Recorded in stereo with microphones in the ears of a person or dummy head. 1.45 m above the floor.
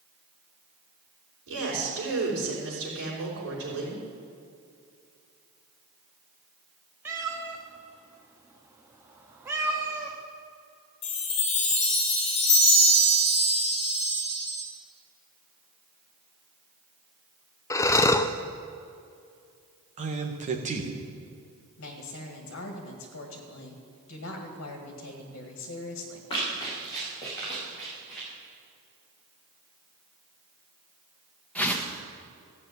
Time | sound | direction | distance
1.5 | a woman speaking | 80° right | 4.5 m
7.0 | a cat meowing | 10° right (ahead or behind) | 0.9 m
11.0 | a chime | 30° left (ahead or behind) | 0.9 m
17.7 | breathing | 15° left (ahead or behind) | 0.5 m
20.0 | a man speaking | 35° right (ahead or behind) | 1.4 m
21.8 | a woman speaking | 70° left (ahead or behind) | 1.9 m
26.3 | running footsteps | 25° left (ahead or behind) | 6 m
31.6 | a whoosh | 10° left (ahead or behind) | 1.2 m